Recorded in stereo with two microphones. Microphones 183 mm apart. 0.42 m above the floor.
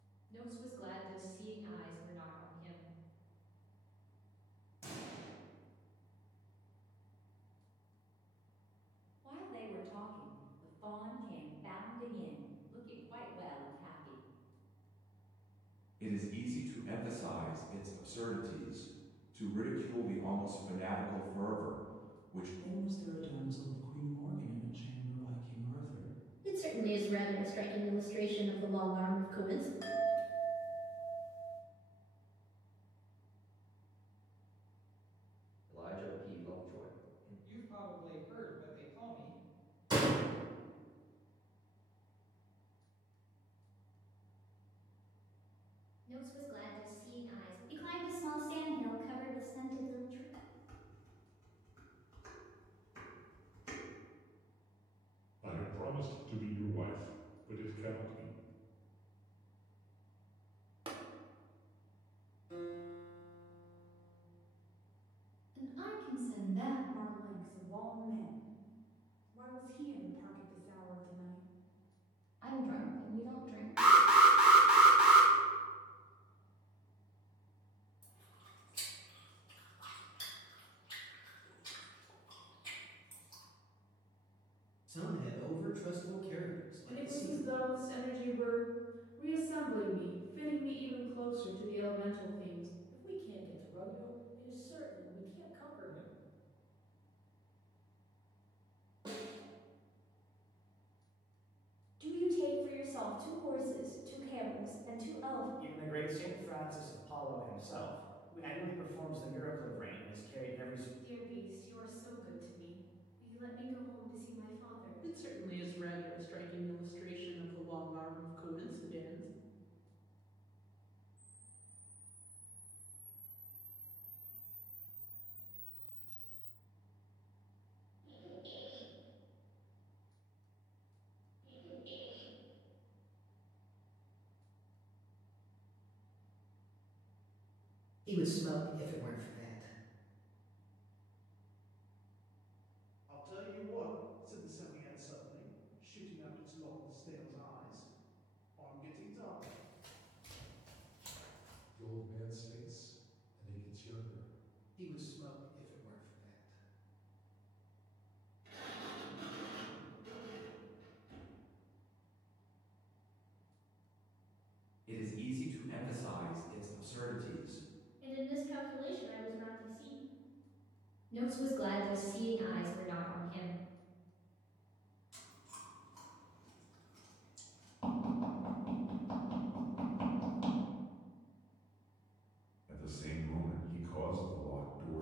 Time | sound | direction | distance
0.3 | a woman speaking | 25° left (ahead or behind) | 1.8 m
4.8 | a pop | 15° left (ahead or behind) | 1.5 m
9.2 | a woman speaking | 30° right (ahead or behind) | 1.4 m
16.0 | a man speaking | 60° right (ahead or behind) | 1.3 m
22.6 | a woman speaking | 30° left (ahead or behind) | 1.6 m
26.4 | a woman speaking | 45° right (ahead or behind) | 1.4 m
29.8 | a chime | 15° left (ahead or behind) | 0.6 m
35.7 | a man speaking | 10° right (ahead or behind) | 1.8 m
37.4 | a woman speaking | 20° left (ahead or behind) | 1.7 m
39.9 | a door slam | 25° right (ahead or behind) | 0.9 m
46.1 | a woman speaking | 45° left (ahead or behind) | 1.0 m
47.7 | a woman speaking | 35° left (ahead or behind) | 1.2 m
50.3 | dishes clattering | 15° right (ahead or behind) | 1.4 m
55.4 | a man speaking | 50° right (ahead or behind) | 1.3 m
60.9 | tapping | 30° right (ahead or behind) | 0.5 m
62.5 | a guitar | 45° left (ahead or behind) | 1.9 m
65.5 | a woman speaking | 35° right (ahead or behind) | 1.2 m
66.9 | a woman speaking | 20° right (ahead or behind) | 1.0 m
72.4 | a woman speaking | 10° left (ahead or behind) | 1.6 m
73.8 | an alarm | 5° right (ahead or behind) | 0.5 m
78.0 | chewing | 25° left (ahead or behind) | 1.3 m
84.9 | a man speaking | 45° left (ahead or behind) | 1.1 m
86.9 | a woman speaking | 45° left (ahead or behind) | 2.0 m
92.9 | a man speaking | 20° left (ahead or behind) | 1.0 m
99.0 | a snare drum | 25° right (ahead or behind) | 0.8 m
102.0 | a woman speaking | 20° right (ahead or behind) | 0.9 m
105.6 | a man speaking | 5° left (ahead or behind) | 0.8 m
111.0 | a woman speaking | 35° right (ahead or behind) | 1.9 m
115.0 | a woman speaking | 10° left (ahead or behind) | 0.8 m
121.2 | a camera shutter | 15° right (ahead or behind) | 1.7 m
128.0 | a squeak | 85° right | 1.6 m
131.4 | a squeak | 60° right (ahead or behind) | 1.8 m
138.1 | a man speaking | 5° left (ahead or behind) | 1.5 m
143.1 | a woman speaking | 20° right (ahead or behind) | 1.4 m
149.4 | running footsteps | 75° left (ahead or behind) | 1.2 m
151.7 | a man speaking | 35° right (ahead or behind) | 1.8 m
154.8 | a man speaking | 40° left (ahead or behind) | 1.9 m
158.4 | a sliding door | 60° right (ahead or behind) | 0.7 m
164.9 | a man speaking | 40° left (ahead or behind) | 1.9 m
168.0 | a woman speaking | 45° right (ahead or behind) | 1.6 m
171.1 | a woman speaking | 30° left (ahead or behind) | 1.0 m
175.1 | chewing | centre (ahead or behind) | 1.7 m
177.8 | tapping | 25° left (ahead or behind) | 1.2 m
182.7 | a man speaking | 50° left (ahead or behind) | 1.2 m